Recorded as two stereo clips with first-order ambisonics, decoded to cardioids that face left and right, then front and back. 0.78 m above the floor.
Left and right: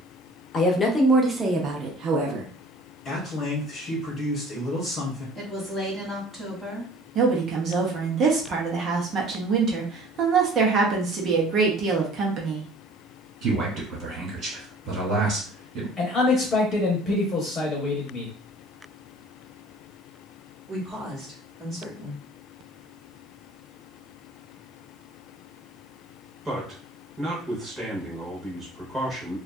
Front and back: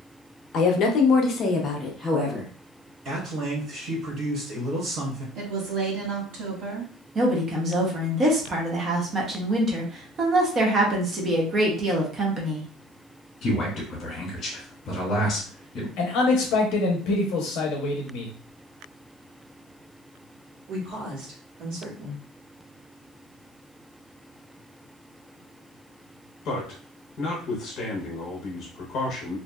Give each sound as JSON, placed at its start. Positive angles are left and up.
{"t": 0.5, "sound": "a woman speaking", "azimuth_deg": 35, "distance_m": 0.7}
{"t": 3.0, "sound": "a man speaking", "azimuth_deg": 145, "distance_m": 1.9}
{"t": 5.3, "sound": "a woman speaking", "azimuth_deg": 180, "distance_m": 1.7}
{"t": 7.2, "sound": "a woman speaking", "azimuth_deg": -125, "distance_m": 0.8}
{"t": 13.4, "sound": "a man speaking", "azimuth_deg": -50, "distance_m": 1.4}
{"t": 16.0, "sound": "a man speaking", "azimuth_deg": 30, "distance_m": 0.8}
{"t": 20.7, "sound": "a woman speaking", "azimuth_deg": -155, "distance_m": 1.5}
{"t": 26.4, "sound": "a man speaking", "azimuth_deg": -10, "distance_m": 0.8}